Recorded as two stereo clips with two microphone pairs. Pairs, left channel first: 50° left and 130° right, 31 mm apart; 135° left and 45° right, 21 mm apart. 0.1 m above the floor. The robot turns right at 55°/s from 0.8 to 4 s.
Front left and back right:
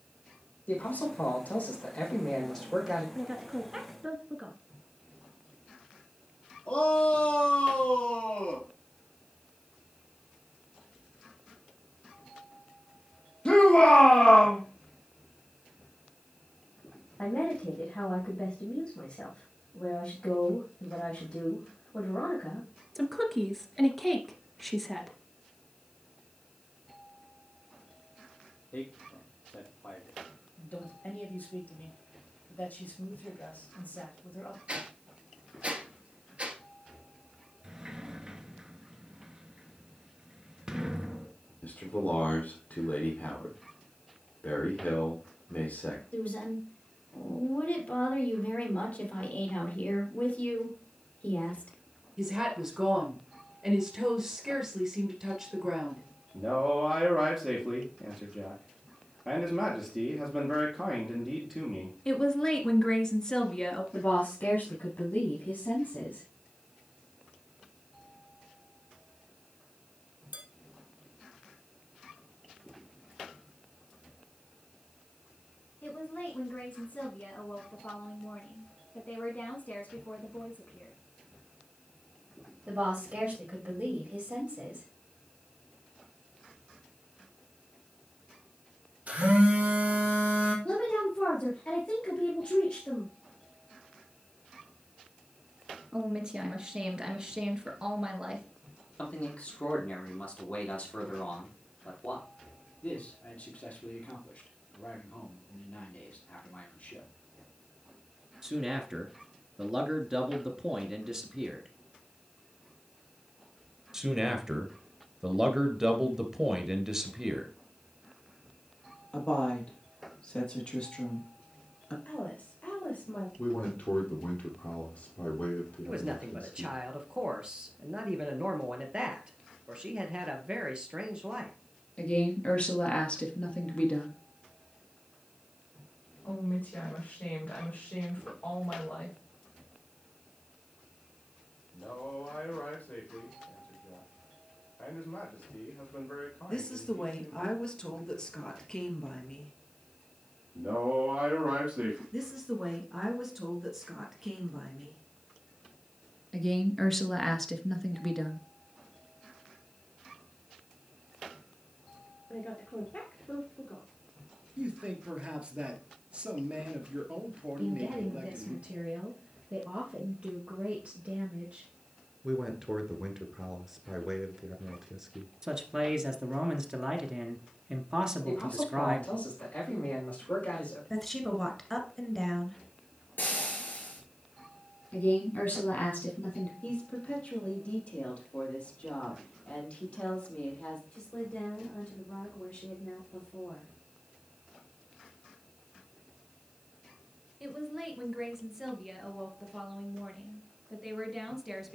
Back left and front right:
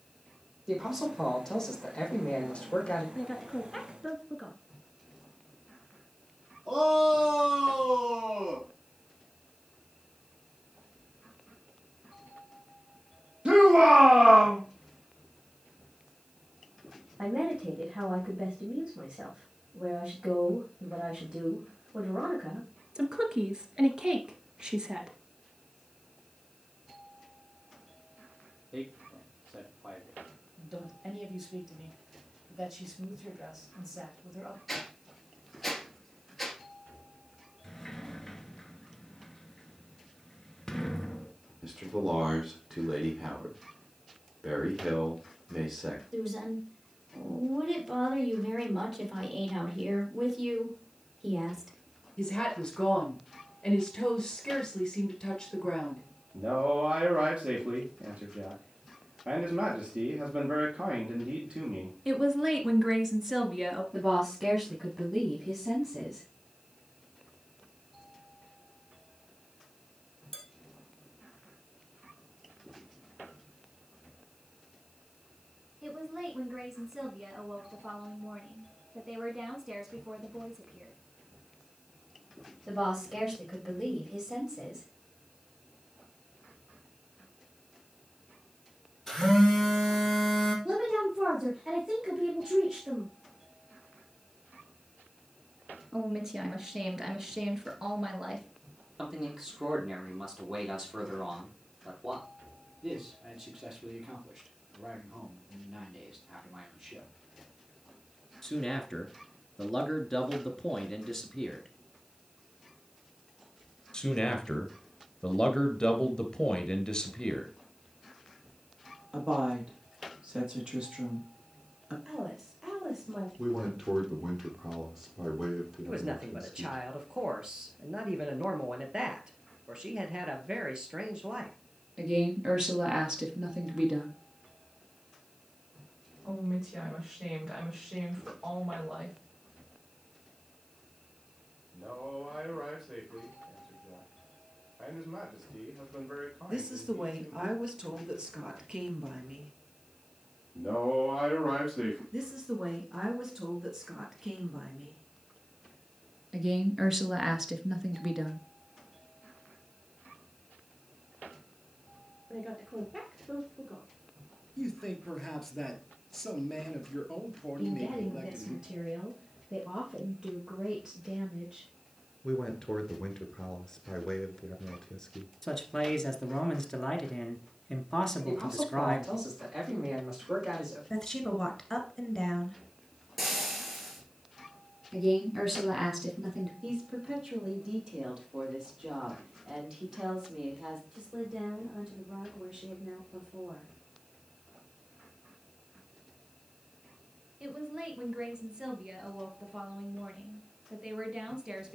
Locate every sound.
0.7 s a man speaking: 35° left, 4 m; by 3.0 s 160° left, 4 m
3.1 s a woman speaking: 175° left, 1.1 m; by 4.6 s 140° right, 1.1 m
6.7 s a shout: 5° left, 3 m
13.4 s a shout: 15° right, 2.5 m
17.2 s a woman speaking: 10° right, 4 m
22.9 s a woman speaking: 40° right, 1.4 m
28.7 s a man speaking: 35° left, 5 m
30.6 s a man speaking: 25° left, 5 m
34.7 s a whoosh: 145° right, 1.2 m
37.6 s a sliding door: 175° right, 0.7 m
41.6 s a man speaking: 20° left, 3 m
46.1 s a woman speaking: 20° left, 2.5 m
52.2 s a woman speaking: 175° right, 1.9 m
56.3 s a man speaking: 50° right, 2.5 m
62.0 s a woman speaking: 10° left, 1.4 m
63.9 s a woman speaking: 35° left, 3.5 m
70.3 s dishes clattering: 155° right, 2.0 m
75.8 s a woman speaking: 30° left, 5 m
82.7 s a woman speaking: 125° right, 4 m
89.1 s a phone buzzing: 140° right, 4.5 m
90.7 s a woman speaking: 10° left, 2.5 m
95.9 s a woman speaking: 95° right, 2.0 m
99.0 s a man speaking: 10° left, 3 m
102.8 s a man speaking: 10° left, 3.5 m
108.4 s a man speaking: 155° right, 1.2 m
113.9 s a man speaking: 160° left, 1.4 m
119.1 s a woman speaking: 5° right, 3 m
122.0 s a woman speaking: 35° left, 2 m
123.4 s a man speaking: 20° left, 2.5 m
125.8 s a man speaking: 85° right, 1.7 m
132.0 s a woman speaking: straight ahead, 2 m
136.2 s a woman speaking: 20° left, 5.5 m
141.7 s a man speaking: 20° left, 4 m
146.5 s a woman speaking: 10° right, 1.7 m
150.6 s a man speaking: 120° right, 3 m
152.1 s a woman speaking: 70° right, 1.5 m
156.3 s a woman speaking: 25° right, 1.1 m
162.3 s a woman speaking: 40° left, 1.6 m
164.6 s a man speaking: 155° right, 1.5 m
167.6 s a woman speaking: 110° right, 2 m
172.2 s a man speaking: 155° left, 1.2 m
175.4 s a man speaking: 165° right, 1.2 m
178.2 s a man speaking: 20° left, 5.5 m
180.9 s a woman speaking: 115° left, 1.5 m
183.2 s frying: 40° left, 3 m
184.9 s a woman speaking: 35° left, 4 m
186.6 s a woman speaking: 5° left, 4 m
190.9 s a woman speaking: 15° left, 3.5 m
197.4 s a woman speaking: 60° right, 1.9 m